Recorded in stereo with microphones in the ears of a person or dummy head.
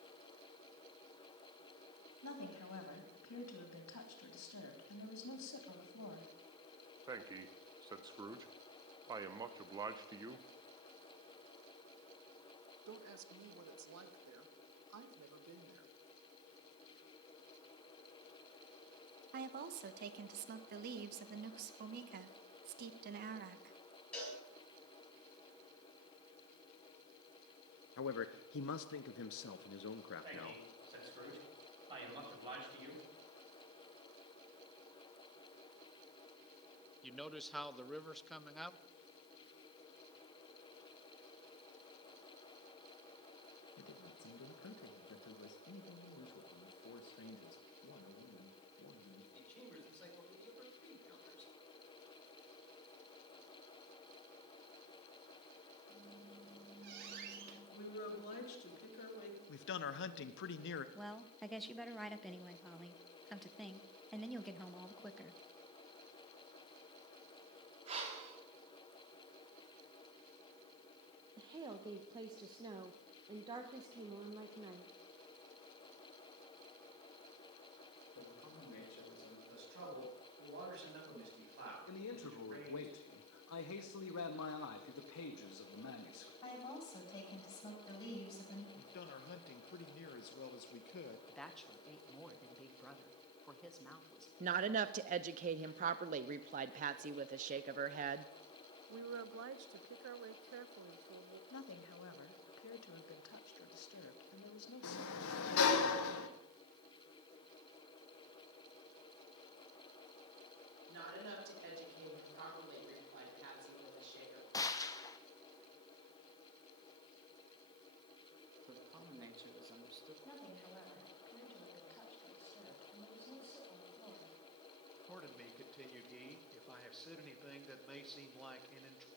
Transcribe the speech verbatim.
Nothing, however, appeared to have been touched or disturbed, and there was no soot on the floor. Thank ye, said Scrooge. I am much obliged to you. Don't ask me what it's like there. I've never been there. I have also taken to smoke the leaves of the Nux vomica, steeped in arak. However, he must think of himself and his own craft Thank now. Thank you, said Scrooge. I am much obliged to you. You notice how the river's coming up? It did not seem to the country that there was anything unusual in the four strangers, one woman, one man. The chambers encyclopedia were three counters. We were obliged to pick our way. We've done our hunting pretty near it. Well, I guess you better ride up anyway, Polly. Come to think, and then you'll get home all the quicker. The hail gave place to snow, and darkness came on like night. The proclamation was trouble. The waters enough a misty cloud. In the interval of waiting, I hastily ran my eye through the pages of the manuscript. I have also taken to smoke the leaves of the... We've done our hunting pretty near as well as we could. The bachelor ate more than Big Brother, for his mouth was... Not enough to educate him properly, replied Patsy with a shake of her head. We were obliged to pick our way carefully for... Nothing, however, appeared to have been touched or disturbed, and there was no sound. Not enough to educate him properly, replied Patsy with a shake of... The common nature was understood. Nothing, however, appeared to have been touched or disturbed, and there was no soot on the floor. Pardon me, continued he, if I have said anything that may seem like an intrusion.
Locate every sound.
2.2 s a woman speaking: 85° left, 2 m
7.1 s a man speaking: 15° right (ahead or behind), 0.8 m
12.9 s a woman speaking: 85° right, 1.6 m
19.3 s a woman speaking: 55° right (ahead or behind), 1.0 m
24.1 s a cowbell: centre (ahead or behind), 6 m
28.0 s a man speaking: 65° left (ahead or behind), 0.7 m
30.2 s a man speaking: 30° right (ahead or behind), 8.5 m
37.0 s a man speaking: centre (ahead or behind), 0.6 m
43.8 s a man speaking: 75° left (ahead or behind), 1.2 m
49.3 s a man speaking: 5° left (ahead or behind), 5 m
55.9 s a squeak: 65° right (ahead or behind), 2 m
57.7 s a woman speaking: 45° left (ahead or behind), 3.5 m
59.5 s a man speaking: 55° left (ahead or behind), 0.9 m
61.0 s a woman speaking: centre (ahead or behind), 0.8 m
67.9 s breathing: 40° right (ahead or behind), 3 m
71.4 s a woman speaking: 30° right (ahead or behind), 1.0 m
78.2 s a man speaking: 65° left (ahead or behind), 3 m
79.5 s a man speaking: 70° right (ahead or behind), 8 m
81.9 s a man speaking: 80° left, 1.1 m
86.4 s a woman speaking: 20° left (ahead or behind), 6.5 m
88.8 s a man speaking: 50° left (ahead or behind), 0.9 m
91.3 s a woman speaking: 5° left (ahead or behind), 1.2 m
94.4 s a woman speaking: 35° right (ahead or behind), 0.5 m
98.9 s a woman speaking: 60° right (ahead or behind), 0.8 m
101.5 s a woman speaking: 70° left (ahead or behind), 0.9 m
104.8 s a sliding door: 80° left, 1.2 m
110.9 s a woman speaking: 75° right (ahead or behind), 4.5 m
114.5 s a gunshot: 20° left (ahead or behind), 0.6 m
118.7 s a man speaking: 25° right (ahead or behind), 1.7 m
120.2 s a woman speaking: 10° left (ahead or behind), 3 m
125.1 s a man speaking: 5° left (ahead or behind), 1.3 m